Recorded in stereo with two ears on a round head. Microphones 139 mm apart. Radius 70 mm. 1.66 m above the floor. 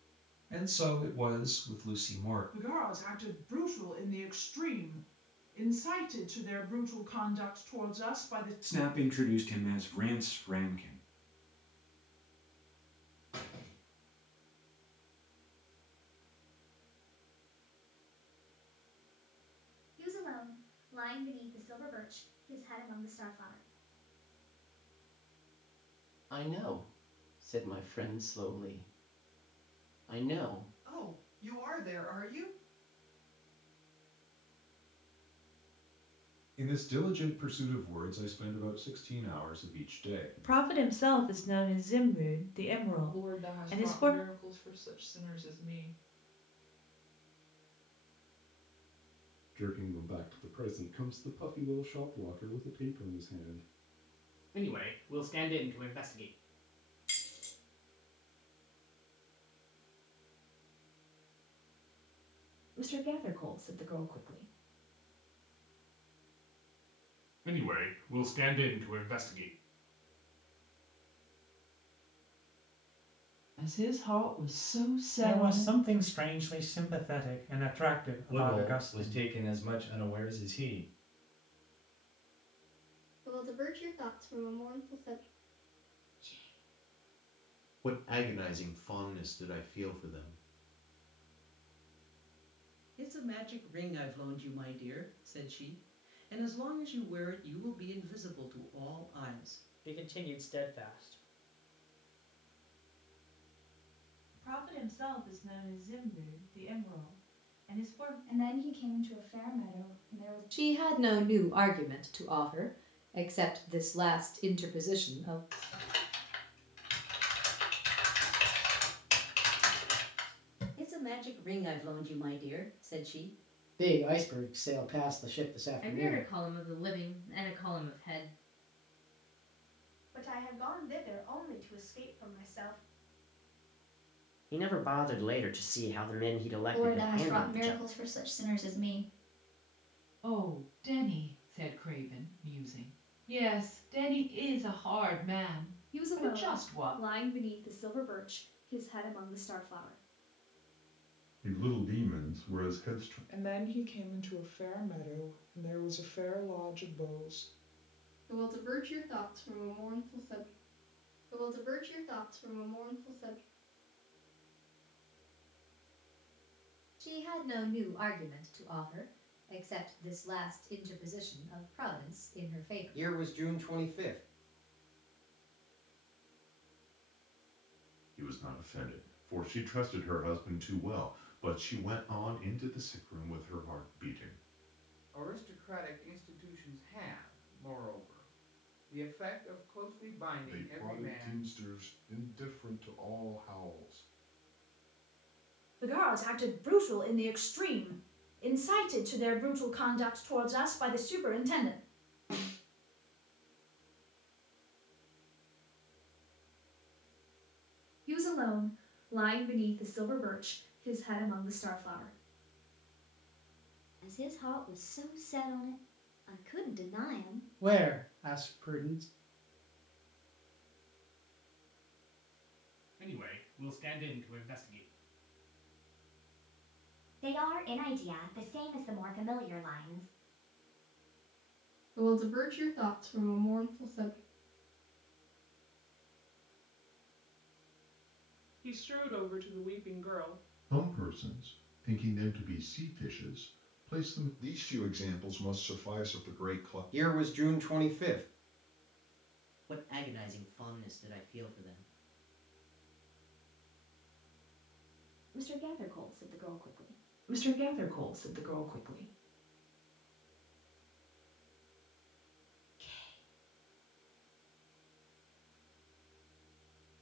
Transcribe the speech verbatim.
And so it was with Lucy Morgan. The girls acted brutal in the extreme, incited to their brutal conduct towards us by the... Snap introduced him as Rance Rankin. He was alone, lying beneath the silver birch, his head among the starflowers. I know, said my friend slowly. I know. Oh, you are there, are you? In this diligent pursuit of words, I spend about sixteen hours of each day. The prophet himself is known as Zimrud, the Emerald. Lord, thou hast wrought for... miracles for such sinners as me. Jerking them back to the present comes the puffy little shop walker with a paper in his hand. Anyway, we'll stand in to investigate. Mister Gathercole, said the girl quickly. Anyway, we'll stand in to investigate. As his heart was so sad. There was something strangely sympathetic and attractive about Augustine. Was taken as much unawares as he. I will divert your thoughts from a mournful subject. What agonizing fondness did I feel for them? It's a magic ring I've loaned you, my dear, said she, and as long as you wear it, you will be invisible to all eyes. He continued steadfast. The prophet himself is known as Zimrud, the Emerald, and his form... And then he came into a fair meadow, and there was... She had no new argument to offer, except this last interposition of... It's a magic ring I've loaned you, my dear, said she. Big icebergs sailed past the ship this afternoon. I reared a column of the living and a column of head. But I have gone thither only to escape from myself. He never bothered later to see how the men he'd elected Lord, thou hast wrought miracles for such sinners as me. Oh, Denny, said Craven, musing. Yes, Denny is a hard man. He was alone, a just one, lying beneath the silver birch, his head among the starflowers. The little demons were as headstrong. And then he came into a fair meadow, and there was a fair lodge of boughs. I will divert your thoughts from a mournful subject. I will divert your thoughts from a mournful subject. She had no new argument to offer, except this last interposition of Providence in her favor. Year was June twenty-fifth. He was not offended, for she trusted her husband too well, but she went on into the sick room with her heart beating. Aristocratic institutions have, moreover, the effect of closely binding they every man... Teamsters indifferent to all howls. The guards acted brutal in the extreme, incited to their brutal conduct towards us by the superintendent. He was alone, lying beneath the silver birch, his head among the starflowers. As his heart was so set on it, I couldn't deny him. Where? Asked Prudence. Anyway, we'll stand in to investigate. They are, in idea, the same as the more familiar lines. I will divert your thoughts from a mournful subject. He strode over to the weeping girl. Some persons, thinking them to be sea fishes, place them... These few examples must suffice of the great club. Year was June twenty-fifth. What agonizing fondness did I feel for them? Mister Gathercole, said the girl quickly. Mister Gathercole, said the girl quickly.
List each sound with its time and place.
0.5 s a man speaking: 65° right (ahead or behind), 1.5 m
2.5 s a woman speaking: 60° right (ahead or behind), 1.3 m
8.6 s a man speaking: 10° left (ahead or behind), 0.9 m
13.3 s a squeak: 25° right (ahead or behind), 1.9 m
20.0 s a woman speaking: 70° right (ahead or behind), 1.4 m
26.3 s a woman speaking: 15° left (ahead or behind), 1.0 m
30.9 s a woman speaking: 75° right (ahead or behind), 1.0 m
36.6 s a man speaking: 40° right (ahead or behind), 1.2 m
40.4 s a woman speaking: 50° left (ahead or behind), 0.5 m
43.1 s a woman speaking: 10° right (ahead or behind), 1.0 m
49.5 s a man speaking: 70° right (ahead or behind), 1.4 m
54.5 s a man speaking: 10° left (ahead or behind), 0.6 m
57.1 s keys jangling: 20° left (ahead or behind), 0.7 m
62.8 s a woman speaking: 40° right (ahead or behind), 1.3 m
67.5 s a man speaking: 30° right (ahead or behind), 1.1 m
73.6 s a woman speaking: 45° right (ahead or behind), 1.1 m
75.2 s a man speaking: 10° right (ahead or behind), 0.7 m
78.3 s a man speaking: 50° right (ahead or behind), 1.3 m
83.2 s a woman speaking: 55° right (ahead or behind), 1.5 m
86.2 s whispering: 55° right (ahead or behind), 1.4 m
87.8 s a man speaking: 30° left (ahead or behind), 0.7 m
93.0 s a woman speaking: 80° right, 0.8 m
99.8 s a man speaking: 30° left (ahead or behind), 0.5 m
104.3 s a woman speaking: 65° right (ahead or behind), 1.5 m
108.3 s a woman speaking: 55° right (ahead or behind), 1.4 m
110.5 s a woman speaking: 35° right (ahead or behind), 0.6 m
115.5 s typing on a keyboard: 45° left (ahead or behind), 0.5 m
120.8 s a woman speaking: 20° right (ahead or behind), 1.0 m
123.8 s a man speaking: 25° right (ahead or behind), 0.7 m
125.8 s a woman speaking: 50° left (ahead or behind), 0.9 m
130.1 s a woman speaking: 65° right (ahead or behind), 1.4 m
134.5 s a man speaking: 15° left (ahead or behind), 0.5 m
136.7 s a woman speaking: 70° right (ahead or behind), 1.3 m
140.2 s a woman speaking: 40° right (ahead or behind), 1.1 m
145.9 s a woman speaking: 35° left (ahead or behind), 0.5 m
151.4 s a man speaking: 70° right (ahead or behind), 1.3 m
153.3 s a woman speaking: 50° left (ahead or behind), 0.6 m
158.3 s a woman speaking: 50° right (ahead or behind), 1.4 m
161.3 s a woman speaking: 60° right (ahead or behind), 1.4 m
167.0 s a woman speaking: 20° right (ahead or behind), 1.0 m
172.9 s a man speaking: 30° right (ahead or behind), 1.0 m
178.2 s a man speaking: 50° right (ahead or behind), 1.1 m
185.1 s a man speaking: 15° right (ahead or behind), 1.1 m
190.4 s a man speaking: 35° right (ahead or behind), 1.1 m
195.8 s a woman speaking: 45° right (ahead or behind), 1.1 m
202.3 s a snare drum: 15° right (ahead or behind), 0.6 m
208.1 s a woman speaking: 65° right (ahead or behind), 0.9 m
214.0 s a woman speaking: 60° left (ahead or behind), 0.6 m
217.6 s a man speaking: 30° right (ahead or behind), 0.5 m
223.0 s a man speaking: 60° right (ahead or behind), 1.5 m
227.2 s a woman speaking: 45° right (ahead or behind), 1.0 m
232.0 s a woman speaking: 60° right (ahead or behind), 1.5 m
238.6 s a woman speaking: 55° right (ahead or behind), 0.7 m
240.7 s a man speaking: 60° right (ahead or behind), 1.5 m
244.4 s a man speaking: 30° right (ahead or behind), 0.6 m
246.9 s a man speaking: 45° right (ahead or behind), 0.6 m
249.7 s a man speaking: 60° right (ahead or behind), 0.8 m
255.3 s a woman speaking: 30° right (ahead or behind), 0.6 m
257.3 s a woman speaking: 75° right (ahead or behind), 1.2 m
262.8 s whispering: 45° left (ahead or behind), 0.6 m